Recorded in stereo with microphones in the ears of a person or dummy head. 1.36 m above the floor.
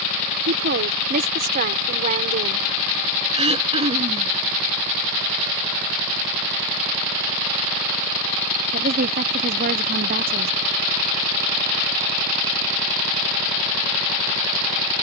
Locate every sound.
0.5 s a woman speaking: 60° right (ahead or behind); by 2.7 s 40° right (ahead or behind)
3.3 s throat clearing: 30° right (ahead or behind)
8.7 s a woman speaking: 45° right (ahead or behind)